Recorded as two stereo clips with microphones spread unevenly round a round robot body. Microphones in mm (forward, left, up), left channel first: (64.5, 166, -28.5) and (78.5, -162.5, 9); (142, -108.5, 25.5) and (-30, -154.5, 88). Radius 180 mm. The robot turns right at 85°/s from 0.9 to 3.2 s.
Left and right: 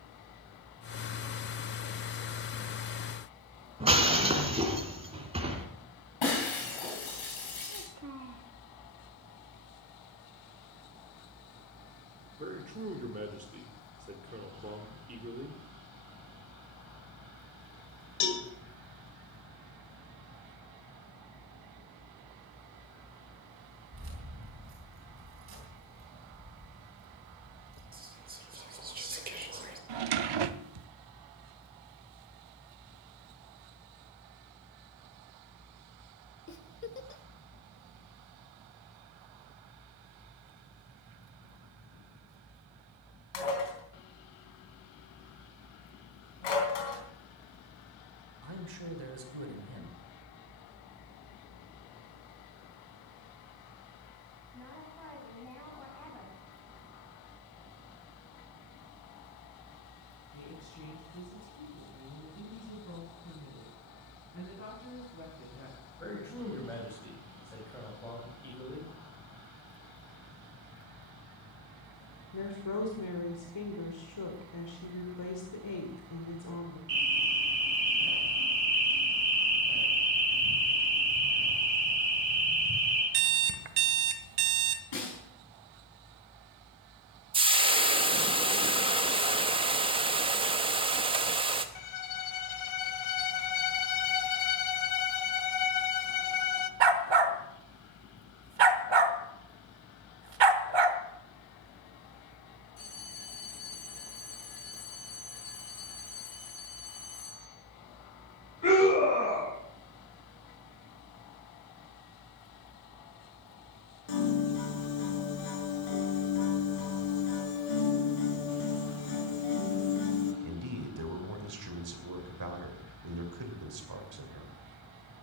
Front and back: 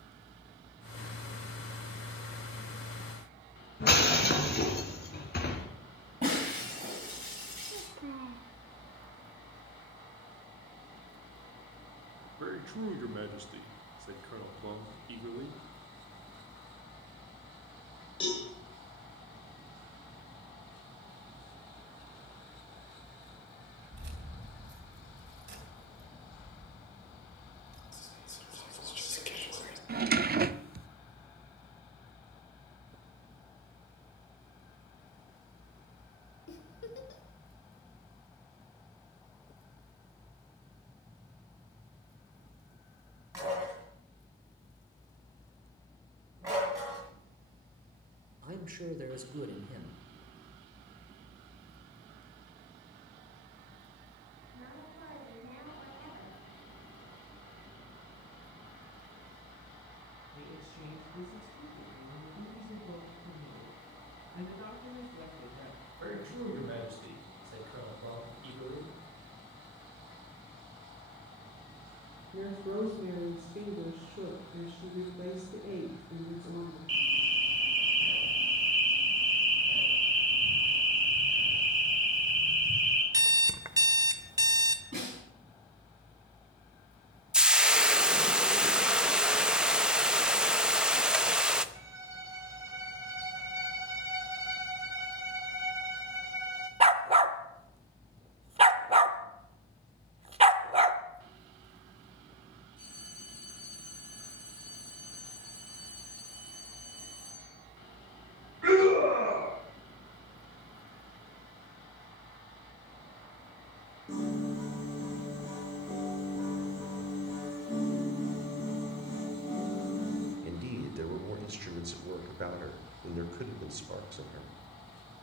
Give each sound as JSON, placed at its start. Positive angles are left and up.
{"t": 3.8, "sound": "breaking glass", "azimuth_deg": -15, "distance_m": 3.0}
{"t": 6.2, "sound": "breaking glass", "azimuth_deg": 125, "distance_m": 10.0}
{"t": 7.7, "sound": "a child speaking", "azimuth_deg": -140, "distance_m": 0.9}
{"t": 12.4, "sound": "a man speaking", "azimuth_deg": -160, "distance_m": 1.8}
{"t": 18.2, "sound": "a cowbell", "azimuth_deg": 85, "distance_m": 3.0}
{"t": 23.9, "sound": "keys jangling", "azimuth_deg": -145, "distance_m": 3.5}
{"t": 27.9, "sound": "whispering", "azimuth_deg": -20, "distance_m": 3.0}
{"t": 29.9, "sound": "a drawer", "azimuth_deg": -120, "distance_m": 0.6}
{"t": 36.5, "sound": "a giggle", "azimuth_deg": 35, "distance_m": 1.5}
{"t": 43.3, "sound": "dishes clattering", "azimuth_deg": 115, "distance_m": 3.5}
{"t": 48.4, "sound": "a man speaking", "azimuth_deg": -120, "distance_m": 3.0}
{"t": 54.5, "sound": "a woman speaking", "azimuth_deg": 180, "distance_m": 5.5}
{"t": 60.3, "sound": "a woman speaking", "azimuth_deg": 155, "distance_m": 7.0}
{"t": 66.0, "sound": "a man speaking", "azimuth_deg": 175, "distance_m": 4.0}
{"t": 72.3, "sound": "a woman speaking", "azimuth_deg": 130, "distance_m": 1.9}
{"t": 76.9, "sound": "an alarm", "azimuth_deg": -150, "distance_m": 5.0}
{"t": 83.1, "sound": "an alarm clock", "azimuth_deg": -95, "distance_m": 1.0}
{"t": 84.9, "sound": "a snare drum", "azimuth_deg": 125, "distance_m": 9.5}
{"t": 87.3, "sound": "frying", "azimuth_deg": -25, "distance_m": 0.9}
{"t": 91.8, "sound": "a violin", "azimuth_deg": 110, "distance_m": 0.8}
{"t": 96.8, "sound": "a dog barking", "azimuth_deg": -105, "distance_m": 1.0}
{"t": 102.8, "sound": "a bell", "azimuth_deg": 120, "distance_m": 8.0}
{"t": 108.6, "sound": "a scream", "azimuth_deg": 165, "distance_m": 5.0}
{"t": 114.1, "sound": "a piano", "azimuth_deg": 120, "distance_m": 2.5}
{"t": 120.4, "sound": "a man speaking", "azimuth_deg": -130, "distance_m": 2.5}